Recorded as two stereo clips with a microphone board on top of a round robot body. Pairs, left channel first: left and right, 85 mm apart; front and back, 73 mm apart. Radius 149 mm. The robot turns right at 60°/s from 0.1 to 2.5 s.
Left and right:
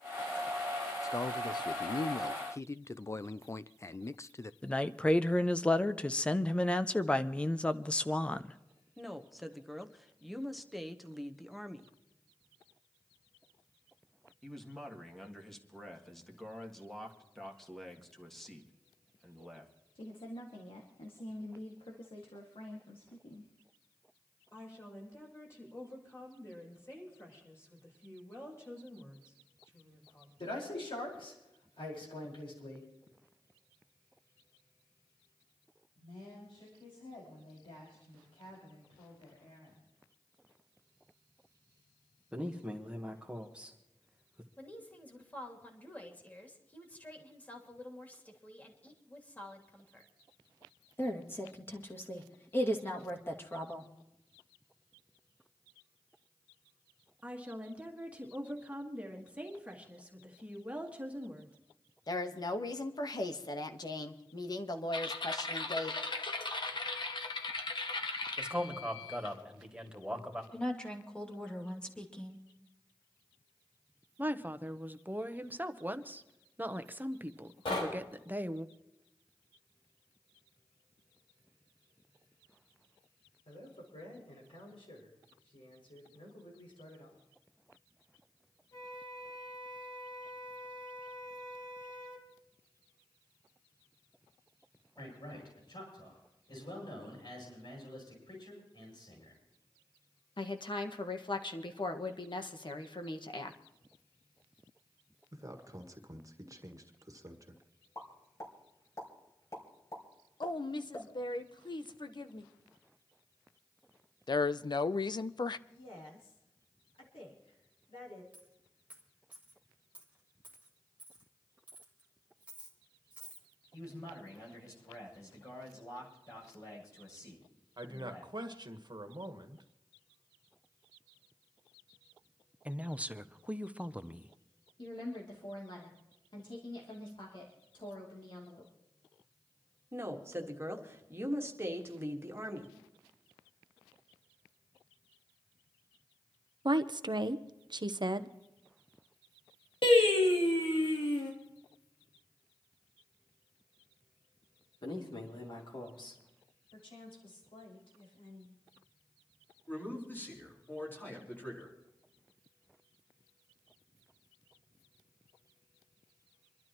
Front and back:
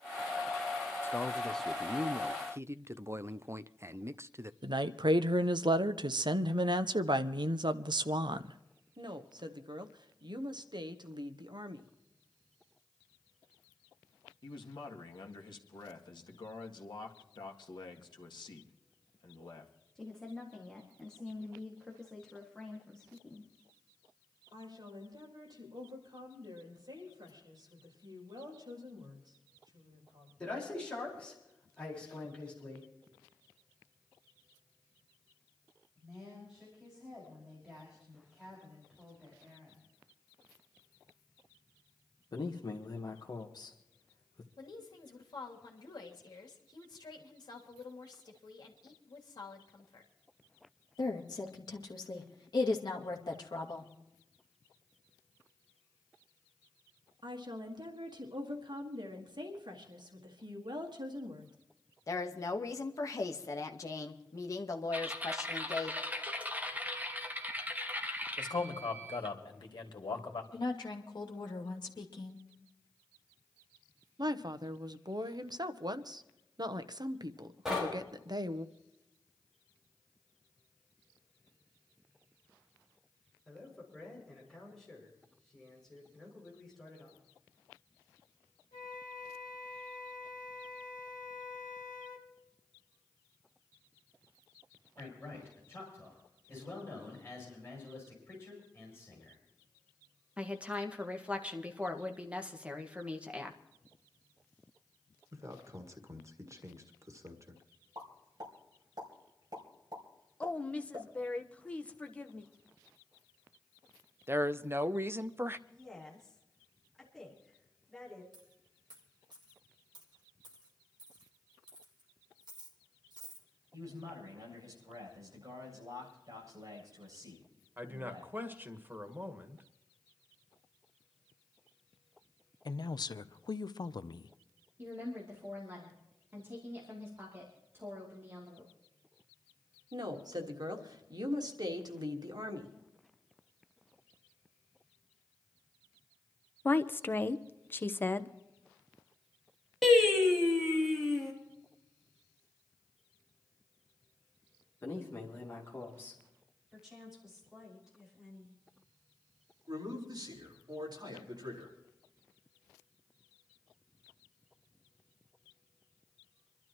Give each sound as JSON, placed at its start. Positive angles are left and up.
{"t": 1.0, "sound": "a man speaking", "azimuth_deg": 50, "distance_m": 0.5}
{"t": 4.6, "sound": "a man speaking", "azimuth_deg": 165, "distance_m": 0.5}
{"t": 9.0, "sound": "a woman speaking", "azimuth_deg": 180, "distance_m": 1.1}
{"t": 14.4, "sound": "a man speaking", "azimuth_deg": 5, "distance_m": 1.9}
{"t": 19.9, "sound": "a woman speaking", "azimuth_deg": 80, "distance_m": 2.0}
{"t": 24.5, "sound": "a woman speaking", "azimuth_deg": 150, "distance_m": 7.5}
{"t": 30.4, "sound": "a man speaking", "azimuth_deg": 75, "distance_m": 5.0}
{"t": 36.0, "sound": "a woman speaking", "azimuth_deg": 100, "distance_m": 5.5}
{"t": 42.3, "sound": "a man speaking", "azimuth_deg": -10, "distance_m": 1.5}
{"t": 44.6, "sound": "a woman speaking", "azimuth_deg": 20, "distance_m": 3.0}
{"t": 51.0, "sound": "a woman speaking", "azimuth_deg": 25, "distance_m": 2.5}
{"t": 57.2, "sound": "a woman speaking", "azimuth_deg": -165, "distance_m": 1.8}
{"t": 62.1, "sound": "a woman speaking", "azimuth_deg": 45, "distance_m": 1.2}
{"t": 64.9, "sound": "typing on a keyboard", "azimuth_deg": 115, "distance_m": 1.4}
{"t": 68.4, "sound": "a man speaking", "azimuth_deg": -10, "distance_m": 2.5}
{"t": 70.5, "sound": "a woman speaking", "azimuth_deg": 10, "distance_m": 2.5}
{"t": 74.2, "sound": "a woman speaking", "azimuth_deg": -160, "distance_m": 1.0}
{"t": 77.7, "sound": "knocking", "azimuth_deg": 95, "distance_m": 5.0}
{"t": 83.5, "sound": "a man speaking", "azimuth_deg": 85, "distance_m": 6.5}
{"t": 88.7, "sound": "a flute", "azimuth_deg": 30, "distance_m": 1.5}
{"t": 95.0, "sound": "a man speaking", "azimuth_deg": 60, "distance_m": 9.5}
{"t": 100.4, "sound": "a woman speaking", "azimuth_deg": 110, "distance_m": 1.6}
{"t": 105.3, "sound": "a man speaking", "azimuth_deg": -135, "distance_m": 1.7}
{"t": 108.0, "sound": "a pop", "azimuth_deg": 145, "distance_m": 3.5}
{"t": 110.4, "sound": "a woman speaking", "azimuth_deg": 70, "distance_m": 1.2}
{"t": 114.3, "sound": "a woman speaking", "azimuth_deg": 125, "distance_m": 0.6}
{"t": 115.7, "sound": "a woman speaking", "azimuth_deg": 90, "distance_m": 3.5}
{"t": 118.3, "sound": "a dropped coin", "azimuth_deg": -165, "distance_m": 1.6}
{"t": 123.7, "sound": "a man speaking", "azimuth_deg": 135, "distance_m": 8.0}
{"t": 127.8, "sound": "a man speaking", "azimuth_deg": -120, "distance_m": 1.6}
{"t": 132.7, "sound": "a man speaking", "azimuth_deg": -15, "distance_m": 0.7}
{"t": 134.8, "sound": "a woman speaking", "azimuth_deg": 120, "distance_m": 3.0}
{"t": 139.9, "sound": "a woman speaking", "azimuth_deg": -155, "distance_m": 1.8}
{"t": 146.7, "sound": "a woman speaking", "azimuth_deg": -60, "distance_m": 0.9}
{"t": 149.8, "sound": "singing", "azimuth_deg": 90, "distance_m": 3.0}
{"t": 154.8, "sound": "a man speaking", "azimuth_deg": 60, "distance_m": 3.0}
{"t": 156.7, "sound": "a woman speaking", "azimuth_deg": 100, "distance_m": 6.0}
{"t": 159.7, "sound": "a man speaking", "azimuth_deg": 155, "distance_m": 4.5}